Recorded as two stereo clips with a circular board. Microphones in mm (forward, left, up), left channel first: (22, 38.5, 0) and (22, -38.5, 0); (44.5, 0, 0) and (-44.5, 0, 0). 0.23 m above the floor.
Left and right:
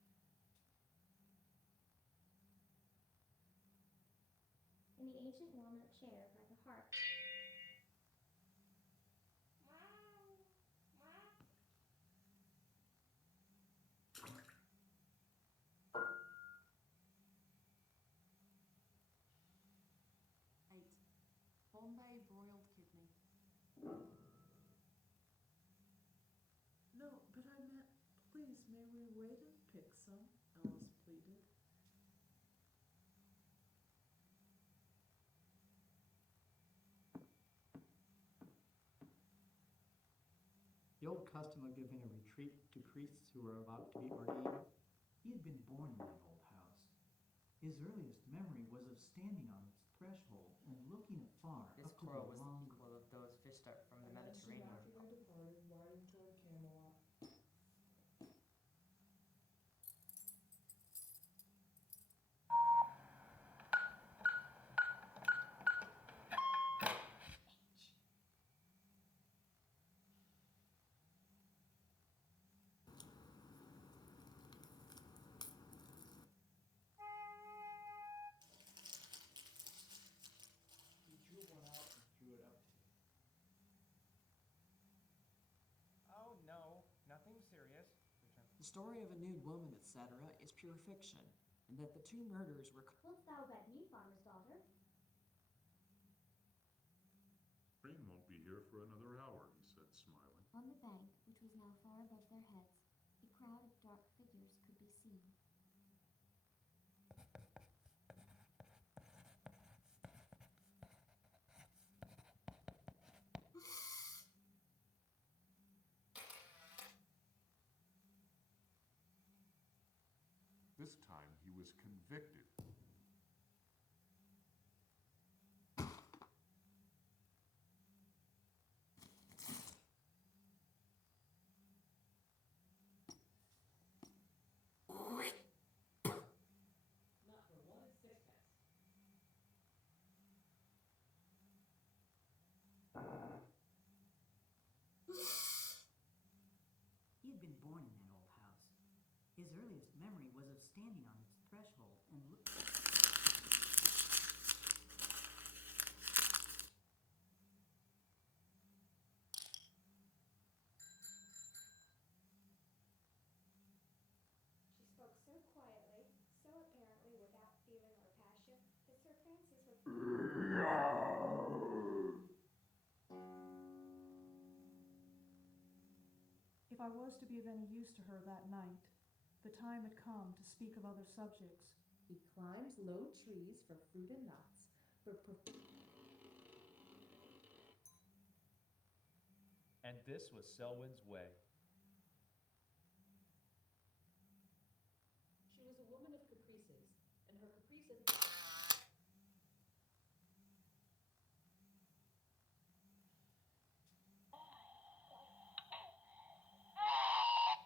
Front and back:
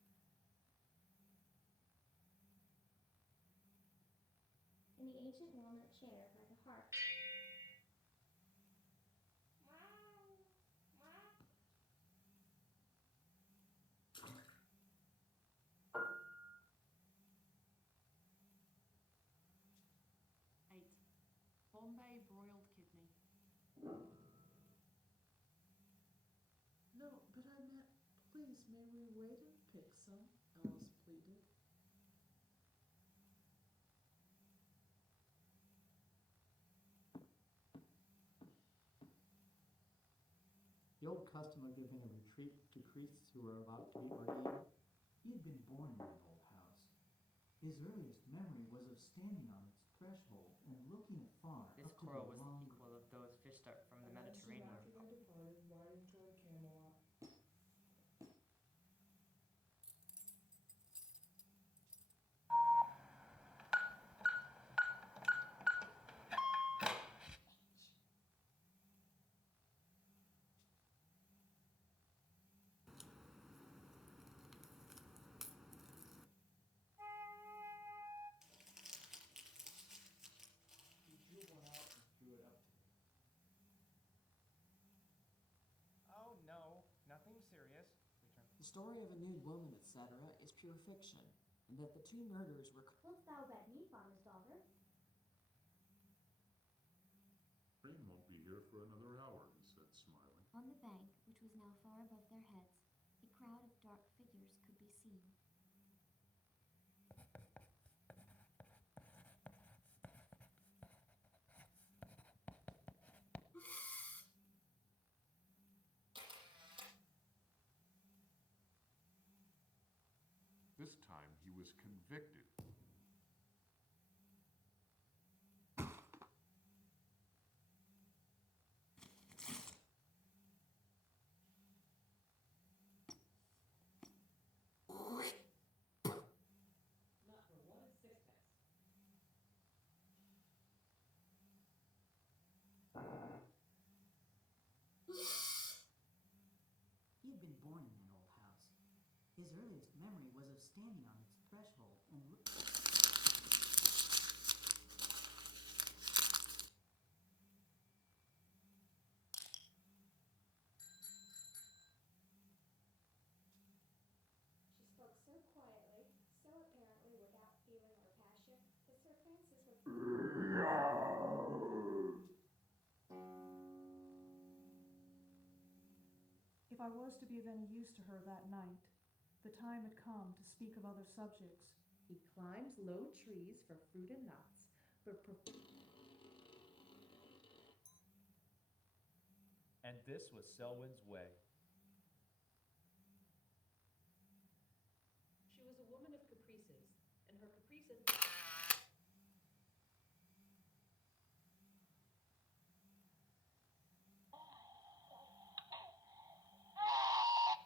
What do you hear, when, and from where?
5.0 s a woman speaking: 45° left, 5 m; by 6.8 s 30° left, 4 m
6.9 s a bell: 125° right, 3 m
9.6 s a cat meowing: 130° right, 3.5 m
11.4 s a splash: 5° left, 2.5 m
15.9 s a piano: 105° left, 5 m
20.7 s a woman speaking: 110° right, 1.9 m
23.8 s a piano: 150° left, 8 m
26.9 s a woman speaking: 150° right, 3.5 m
30.6 s a thud: 125° right, 1.1 m
37.1 s footsteps: 35° right, 1.3 m; by 39.1 s 15° right, 4 m
41.0 s a man speaking: 5° left, 2.5 m
43.8 s knocking: 50° left, 4 m
45.2 s a man speaking: 15° right, 2 m
51.8 s a man speaking: 110° left, 2 m
54.0 s a woman speaking: 120° left, 6.5 m
57.2 s a squeak: 125° left, 4.5 m
59.8 s keys jangling: 100° left, 0.8 m
62.5 s an alarm: 115° right, 1.2 m
67.5 s whispering: 5° right, 1.4 m
72.9 s a crack: 95° left, 1.0 m
77.0 s a flute: 125° right, 0.8 m
78.4 s crumpling: 95° right, 4.5 m
81.1 s a man speaking: 170° right, 5.5 m
86.0 s a man speaking: 65° left, 1.1 m
88.6 s a woman speaking: straight ahead, 2 m
93.0 s a woman speaking: 125° left, 7.5 m
97.8 s a man speaking: 170° right, 3 m
100.5 s a woman speaking: 95° left, 1.8 m
107.1 s writing: 30° right, 0.8 m
113.5 s breathing: 70° left, 1.7 m
116.2 s a camera shutter: 165° right, 9 m
120.8 s a man speaking: 120° right, 1.3 m
122.6 s a thud: 85° right, 1.8 m
125.8 s a thud: 125° left, 0.6 m
129.0 s tearing paper: 80° left, 2 m
133.1 s a squeak: 85° left, 0.6 m
134.9 s throat clearing: 25° left, 1.3 m
137.2 s a man speaking: 120° left, 6 m
142.9 s boiling: 35° left, 3 m
145.1 s breathing: 40° left, 3.5 m
147.2 s a man speaking: 150° left, 2.5 m
152.5 s crumpling: 150° right, 0.5 m
159.3 s crushing: 60° right, 1.8 m
160.8 s a bicycle bell: 35° left, 7 m
164.7 s a woman speaking: 165° left, 7 m
169.9 s a scream: straight behind, 1.1 m
173.1 s a guitar: 130° left, 4.5 m
176.7 s a woman speaking: 130° right, 1.3 m
182.1 s a woman speaking: 105° right, 3.5 m
185.5 s a dropped coin: 20° right, 1.3 m
187.8 s a clink: 35° left, 5.5 m
189.8 s a man speaking: 30° left, 1.2 m
195.5 s a woman speaking: 80° right, 5.5 m
198.1 s a camera shutter: 75° right, 0.5 m
204.3 s a baby crying: 155° right, 0.6 m